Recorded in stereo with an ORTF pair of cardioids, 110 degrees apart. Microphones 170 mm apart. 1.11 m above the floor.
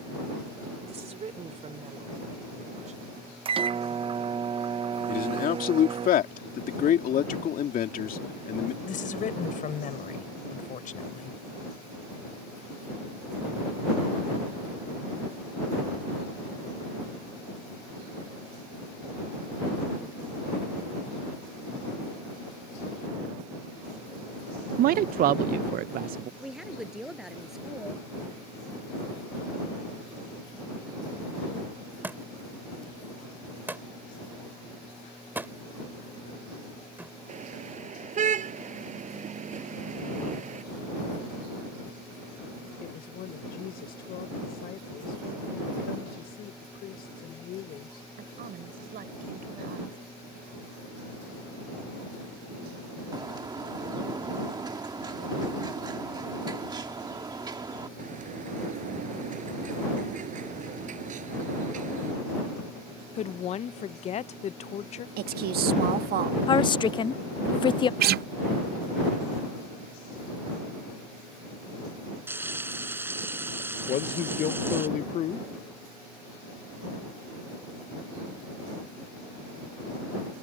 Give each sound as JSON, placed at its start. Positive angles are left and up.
{"t": 0.8, "sound": "a woman speaking", "azimuth_deg": -35}
{"t": 3.5, "sound": "a microwave", "azimuth_deg": -35}
{"t": 5.1, "sound": "a man speaking", "azimuth_deg": 55}
{"t": 8.8, "sound": "a woman speaking", "azimuth_deg": 50}
{"t": 24.8, "sound": "a man speaking", "azimuth_deg": -60}
{"t": 26.4, "sound": "a woman speaking", "azimuth_deg": 0}
{"t": 32.0, "sound": "a thud", "azimuth_deg": -10}
{"t": 37.3, "sound": "a car horn", "azimuth_deg": -45}
{"t": 42.8, "sound": "a woman speaking", "azimuth_deg": 70}
{"t": 48.2, "sound": "a woman speaking", "azimuth_deg": -60}
{"t": 53.1, "sound": "a bird", "azimuth_deg": -25}
{"t": 58.0, "sound": "a bird", "azimuth_deg": -50}
{"t": 63.1, "sound": "a woman speaking", "azimuth_deg": 40}
{"t": 65.2, "sound": "a woman speaking", "azimuth_deg": -65}
{"t": 66.5, "sound": "a woman speaking", "azimuth_deg": 30}
{"t": 68.0, "sound": "a guitar", "azimuth_deg": -65}
{"t": 72.3, "sound": "frying", "azimuth_deg": -15}
{"t": 73.9, "sound": "a man speaking", "azimuth_deg": 50}